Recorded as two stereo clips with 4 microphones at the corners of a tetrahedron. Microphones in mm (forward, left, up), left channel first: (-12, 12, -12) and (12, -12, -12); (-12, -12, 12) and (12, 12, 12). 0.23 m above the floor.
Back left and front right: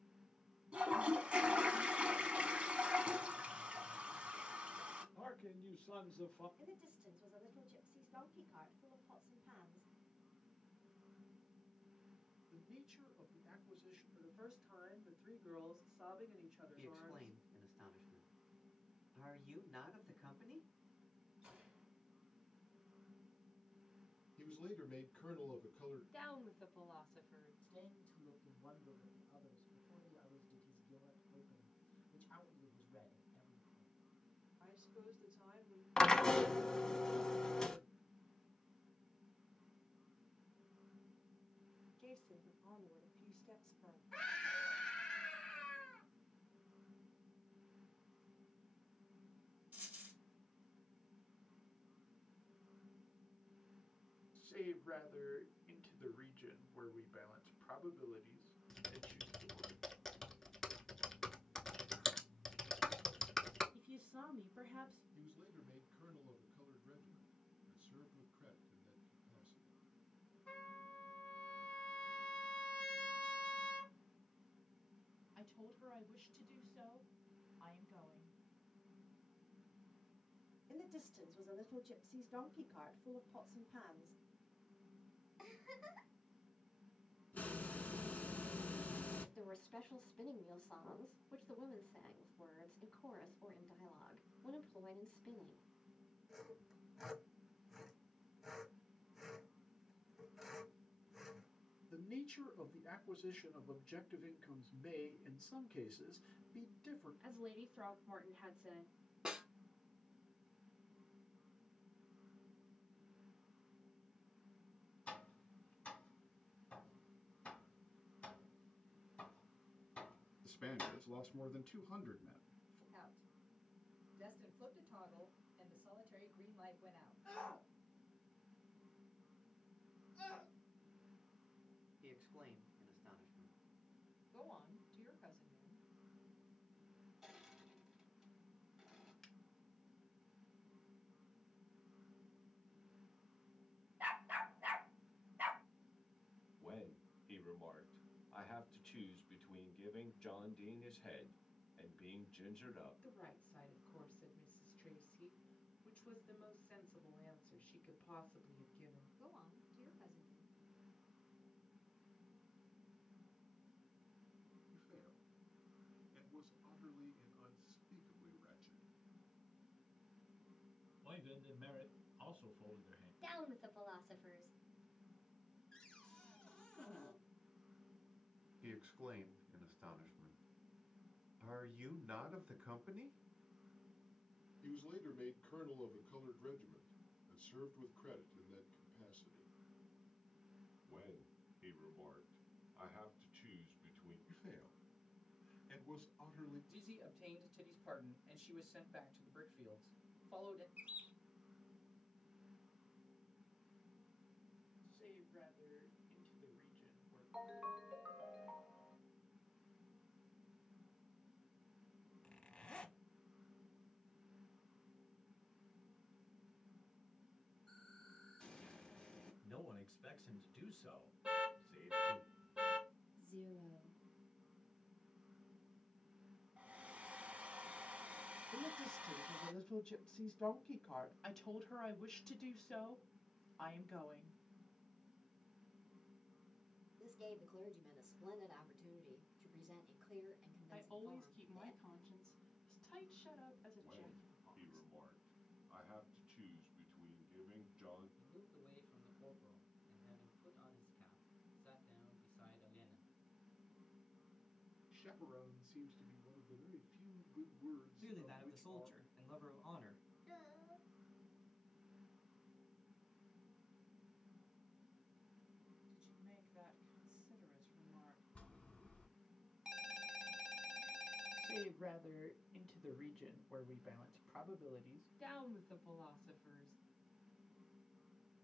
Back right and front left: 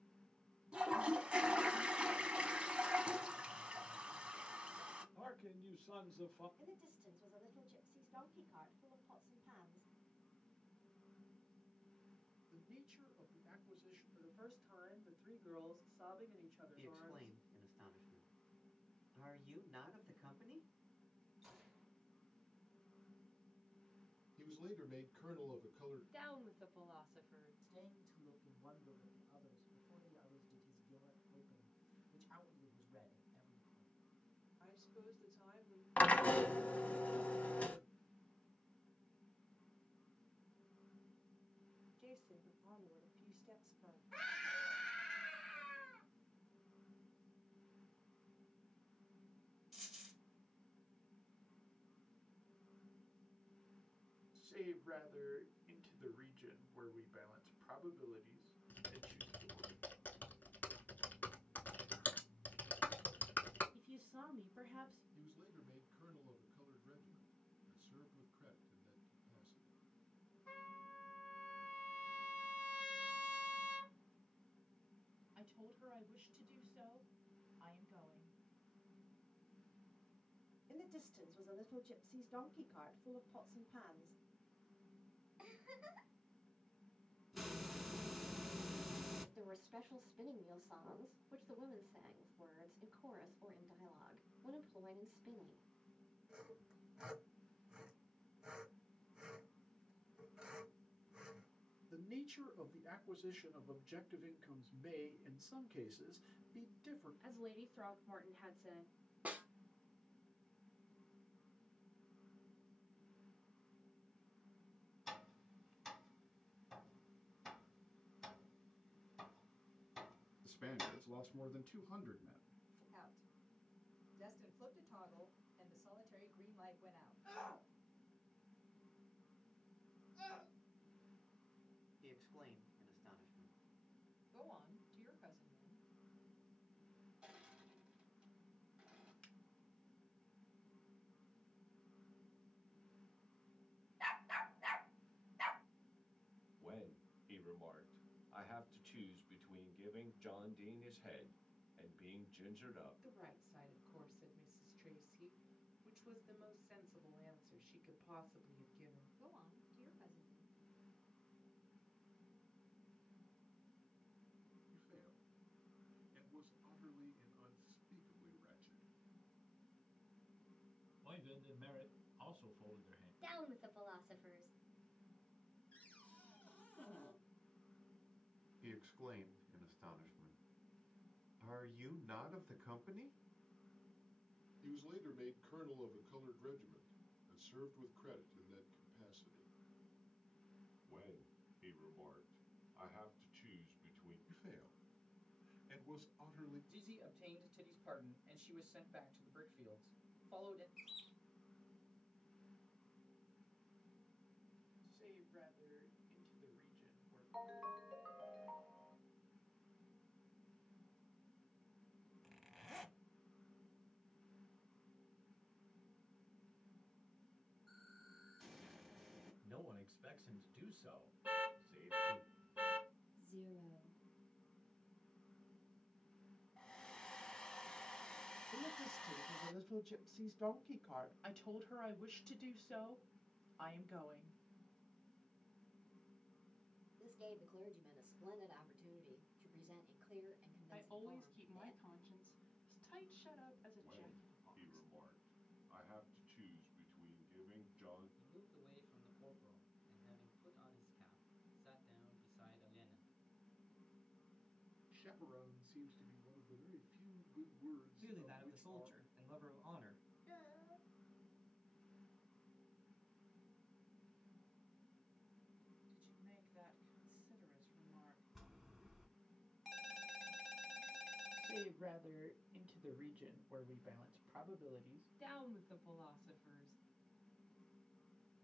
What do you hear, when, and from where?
0.7 s a toilet flushing: 10° right, 0.6 m
5.2 s a man speaking: 170° left, 1.3 m
6.6 s a woman speaking: 5° right, 2 m
12.5 s a man speaking: 5° left, 1.0 m
14.2 s a woman speaking: 40° right, 1.4 m
16.8 s a man speaking: 15° right, 1.6 m
21.4 s a gunshot: 45° right, 2 m
24.4 s a man speaking: 160° left, 1.9 m
26.1 s a woman speaking: 100° left, 1.1 m
27.6 s a man speaking: 150° left, 1.5 m
34.6 s a woman speaking: 65° right, 1.2 m
36.0 s a drill: 160° right, 0.6 m
42.0 s a woman speaking: 100° left, 1.1 m
44.1 s a scream: straight behind, 1.1 m
49.7 s a dropped coin: 40° right, 1.6 m
54.4 s a man speaking: 125° left, 1.6 m
58.7 s typing on a keyboard: 150° right, 0.6 m
63.7 s a woman speaking: 15° right, 1.5 m
65.1 s a man speaking: 10° right, 1.8 m
70.5 s a trumpet: straight behind, 1.3 m
75.3 s a woman speaking: 65° left, 1.4 m
80.7 s a woman speaking: 105° right, 1.0 m
85.4 s a giggle: 35° left, 1.6 m
87.3 s a hiss: 135° left, 0.7 m
89.3 s a woman speaking: 115° left, 1.5 m
96.3 s sawing: 20° left, 1.2 m
101.9 s a man speaking: 105° left, 1.2 m
107.2 s a woman speaking: 30° right, 1.1 m
109.2 s a snare drum: 10° left, 0.9 m
115.1 s tapping: 145° left, 1.7 m
120.4 s a man speaking: 165° right, 2 m
122.9 s a woman speaking: 45° right, 2.0 m
127.2 s a shout: straight behind, 1.3 m
132.0 s a man speaking: 55° right, 1.5 m
134.3 s a woman speaking: 125° left, 1.0 m
137.2 s crushing: 15° left, 1.6 m
139.2 s a finger snap: 155° right, 1.2 m
144.0 s a dog barking: 55° right, 1.2 m
146.6 s a man speaking: 145° left, 1.1 m
153.0 s a woman speaking: 140° left, 1.5 m
159.2 s a woman speaking: 20° left, 1.6 m
164.7 s a man speaking: 15° left, 1.7 m
171.0 s a man speaking: 10° right, 1.8 m
173.2 s a woman speaking: 45° left, 1.0 m
175.7 s a cupboard door: 160° right, 1.7 m
178.6 s a man speaking: 10° right, 1.7 m
184.6 s a man speaking: 135° left, 1.3 m
190.9 s a man speaking: 40° right, 2 m
194.3 s a man speaking: 145° left, 1.3 m
196.7 s a man speaking: 10° left, 1.0 m
200.8 s a bird: 35° right, 0.8 m
204.8 s a man speaking: 135° left, 1.7 m
207.3 s a ringtone: 20° right, 1.4 m
212.2 s a zipper: 135° left, 0.7 m
217.7 s an explosion: 160° left, 1.7 m
219.4 s a man speaking: 60° left, 1.1 m
221.2 s an alarm: 10° left, 1.9 m
223.2 s a woman speaking: 175° left, 1.5 m
226.6 s a hair dryer: 70° right, 0.5 m
228.5 s a woman speaking: 145° left, 1.0 m
231.2 s a woman speaking: 175° right, 1.0 m
237.0 s a woman speaking: 15° left, 1.4 m
240.7 s a woman speaking: 165° right, 1.9 m
243.8 s a man speaking: 5° left, 2 m
248.2 s a man speaking: 145° left, 1.5 m
254.9 s a man speaking: 15° left, 1.8 m
258.0 s a man speaking: 65° left, 1.2 m
260.3 s a child speaking: 135° right, 0.9 m
265.9 s a woman speaking: 5° left, 2 m
268.4 s a bell: 125° left, 1.8 m
269.6 s a ringtone: 35° right, 0.7 m
271.3 s a man speaking: 50° left, 1.4 m
275.2 s a woman speaking: straight behind, 1.7 m